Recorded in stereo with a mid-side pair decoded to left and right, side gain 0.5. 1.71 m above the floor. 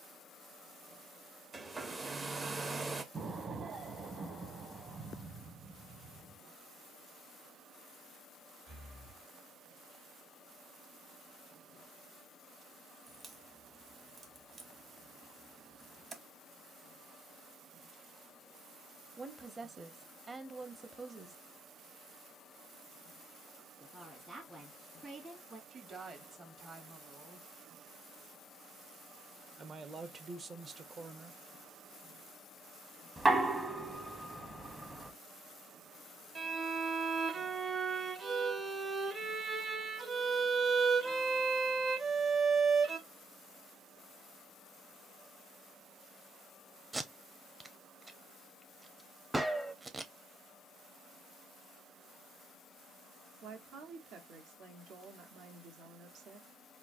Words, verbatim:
One possesses, and one supposes. So far as that went, Craven, what? She died some time ago. Am I allowed to do so, Mister Coroner? Why, Polly Pepper, exclaimed Joel, not minding his own upset.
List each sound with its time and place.
1.5 s a hair dryer: 20° right, 0.6 m
3.1 s an explosion: 35° right, 1.5 m
8.7 s breathing: 65° right, 1.5 m
13.1 s a crack: 25° right, 1.0 m
19.2 s a woman speaking: 25° right, 0.9 m
23.8 s a woman speaking: 20° right, 1.1 m
25.7 s a woman speaking: 40° right, 1.3 m
29.6 s a man speaking: 35° right, 0.8 m
33.2 s knocking: 20° right, 0.9 m
36.4 s a violin: 30° right, 0.8 m
46.9 s tape being pulled: 15° right, 0.7 m
49.3 s a gunshot: 5° right, 0.6 m
53.4 s a woman speaking: 70° right, 1.2 m